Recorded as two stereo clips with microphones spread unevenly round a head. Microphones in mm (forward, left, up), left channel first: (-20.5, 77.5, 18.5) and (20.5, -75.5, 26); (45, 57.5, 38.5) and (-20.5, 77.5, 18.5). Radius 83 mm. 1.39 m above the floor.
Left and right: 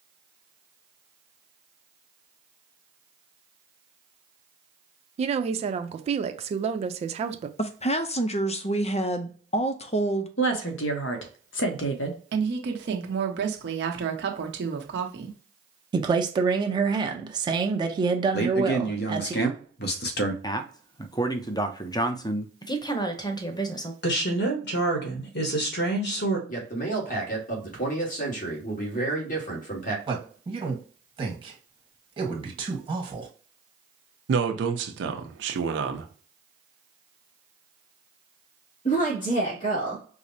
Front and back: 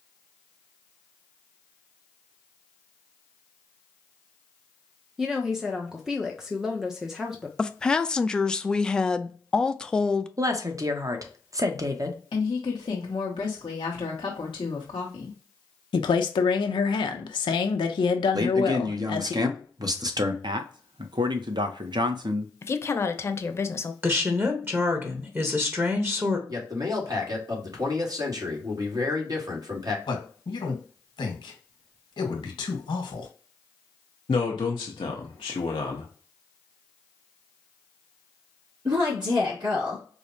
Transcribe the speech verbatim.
You know, he said Uncle Felix, who loaned us his houseboat. Of passengers, we had all told... Bless her dear heart, said David. And he could think more briskly after a cup or two of coffee. He placed the ring in her hand, saying that he had done Late her will. Again, you young scamp, he... was the stern at, according to Doctor Johnson. If you cannot attend to your business... The Chinook jargon is a strange sort... Yet the mail packet of the twentieth century will be very different from pack... But you don't think it would be too awful? No, don't sit down, she went on. My dear girl,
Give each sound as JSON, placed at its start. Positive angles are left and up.
{"t": 5.2, "sound": "a woman speaking", "azimuth_deg": -125, "distance_m": 0.5}
{"t": 7.6, "sound": "a woman speaking", "azimuth_deg": 75, "distance_m": 0.5}
{"t": 10.4, "sound": "a woman speaking", "azimuth_deg": 120, "distance_m": 0.8}
{"t": 12.3, "sound": "a woman speaking", "azimuth_deg": -55, "distance_m": 0.9}
{"t": 15.9, "sound": "a man speaking", "azimuth_deg": -10, "distance_m": 0.7}
{"t": 18.3, "sound": "a man speaking", "azimuth_deg": 130, "distance_m": 0.8}
{"t": 20.4, "sound": "a man speaking", "azimuth_deg": 175, "distance_m": 0.5}
{"t": 22.6, "sound": "a woman speaking", "azimuth_deg": 40, "distance_m": 0.7}
{"t": 24.0, "sound": "a woman speaking", "azimuth_deg": 110, "distance_m": 1.1}
{"t": 26.5, "sound": "a man speaking", "azimuth_deg": 145, "distance_m": 1.6}
{"t": 30.1, "sound": "a man speaking", "azimuth_deg": -15, "distance_m": 1.4}
{"t": 34.3, "sound": "a man speaking", "azimuth_deg": -60, "distance_m": 0.8}
{"t": 38.9, "sound": "a woman speaking", "azimuth_deg": 155, "distance_m": 2.5}